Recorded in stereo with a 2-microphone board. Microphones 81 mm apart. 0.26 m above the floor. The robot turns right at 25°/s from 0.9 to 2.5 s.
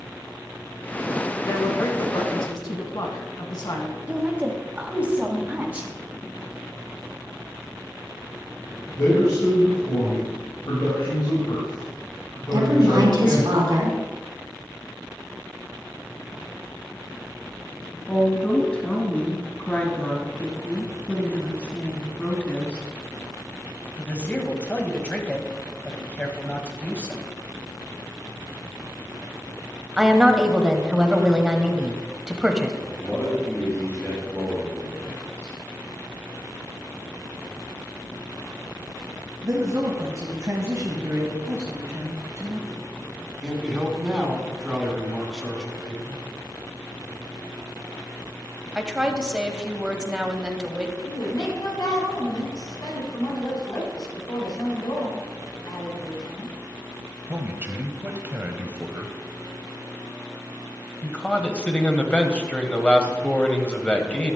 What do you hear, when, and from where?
1.4 s a woman speaking: 50° left (ahead or behind), 2.0 m; by 4.0 s 60° left (ahead or behind), 2.0 m
4.1 s a woman speaking: 20° right (ahead or behind), 1.9 m
8.9 s a man speaking: 65° left (ahead or behind), 4 m
12.5 s a woman speaking: 65° right (ahead or behind), 2.5 m
18.1 s a woman speaking: 20° left (ahead or behind), 3.5 m
24.0 s a man speaking: 15° left (ahead or behind), 1.4 m
30.0 s a woman speaking: 10° right (ahead or behind), 1.0 m
32.8 s a man speaking: 15° left (ahead or behind), 3.5 m
39.4 s a man speaking: 45° right (ahead or behind), 1.6 m
43.4 s a man speaking: 10° right (ahead or behind), 3 m
48.8 s a woman speaking: 10° right (ahead or behind), 1.0 m
51.0 s a woman speaking: 70° left (ahead or behind), 4.5 m
57.3 s a man speaking: 25° right (ahead or behind), 1.0 m
61.0 s a man speaking: 15° left (ahead or behind), 1.0 m